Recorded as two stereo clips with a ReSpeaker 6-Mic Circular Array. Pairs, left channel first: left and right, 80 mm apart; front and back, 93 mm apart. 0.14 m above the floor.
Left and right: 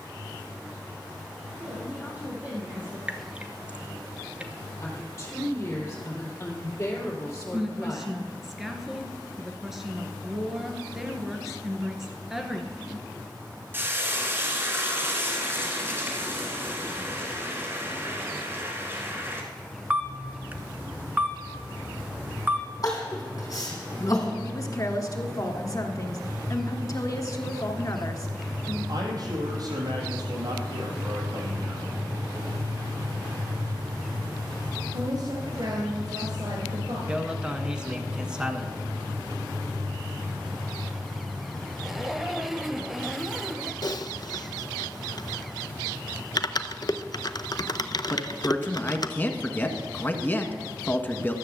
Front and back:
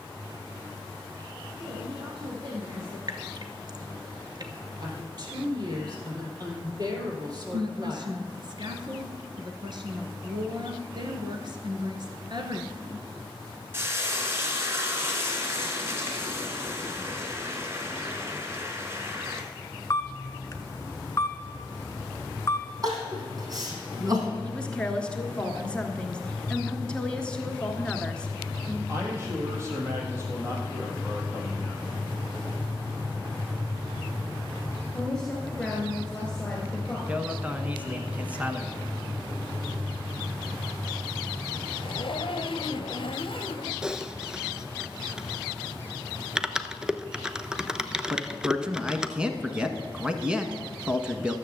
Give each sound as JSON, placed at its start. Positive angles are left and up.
{"t": 1.6, "sound": "a woman speaking", "azimuth_deg": -160, "distance_m": 4.0}
{"t": 3.1, "sound": "dripping", "azimuth_deg": -160, "distance_m": 0.8}
{"t": 4.8, "sound": "a woman speaking", "azimuth_deg": 145, "distance_m": 4.0}
{"t": 7.5, "sound": "a woman speaking", "azimuth_deg": -175, "distance_m": 1.8}
{"t": 13.7, "sound": "frying", "azimuth_deg": -135, "distance_m": 2.0}
{"t": 19.9, "sound": "a camera shutter", "azimuth_deg": -30, "distance_m": 1.0}
{"t": 22.8, "sound": "crying", "azimuth_deg": 135, "distance_m": 3.5}
{"t": 24.4, "sound": "a woman speaking", "azimuth_deg": 75, "distance_m": 1.5}
{"t": 28.9, "sound": "a man speaking", "azimuth_deg": -120, "distance_m": 4.0}
{"t": 34.8, "sound": "a woman speaking", "azimuth_deg": -80, "distance_m": 2.5}
{"t": 37.1, "sound": "a man speaking", "azimuth_deg": -150, "distance_m": 1.1}
{"t": 41.8, "sound": "a zipper", "azimuth_deg": 0, "distance_m": 0.9}
{"t": 43.8, "sound": "typing on a keyboard", "azimuth_deg": 100, "distance_m": 0.6}
{"t": 48.1, "sound": "a man speaking", "azimuth_deg": 110, "distance_m": 1.1}